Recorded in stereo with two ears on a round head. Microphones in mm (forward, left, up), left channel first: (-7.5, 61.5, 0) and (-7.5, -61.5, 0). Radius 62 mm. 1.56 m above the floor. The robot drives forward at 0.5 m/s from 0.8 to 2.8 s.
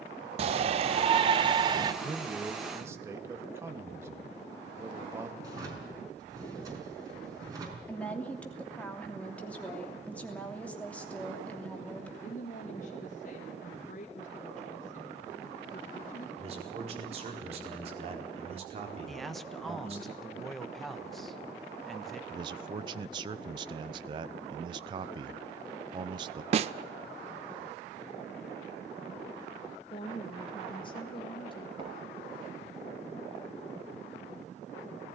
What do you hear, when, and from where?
0.4 s a shout: 45° right (ahead or behind), 0.8 m; by 1.9 s 30° right (ahead or behind), 1.2 m
2.0 s a man speaking: 25° right (ahead or behind), 1.5 m; by 5.3 s 20° right (ahead or behind), 1.8 m
5.4 s a drawer: 30° right (ahead or behind), 5 m
7.9 s a woman speaking: 10° left (ahead or behind), 2.5 m
12.2 s a woman speaking: 65° left (ahead or behind), 2.0 m
16.4 s a man speaking: 50° right (ahead or behind), 4.5 m
19.1 s a man speaking: centre (ahead or behind), 1.2 m
22.3 s a man speaking: 30° right (ahead or behind), 0.7 m
26.5 s a snare drum: 45° right (ahead or behind), 0.6 m
29.9 s a woman speaking: 35° left (ahead or behind), 2 m
31.8 s a thud: 35° right (ahead or behind), 4.5 m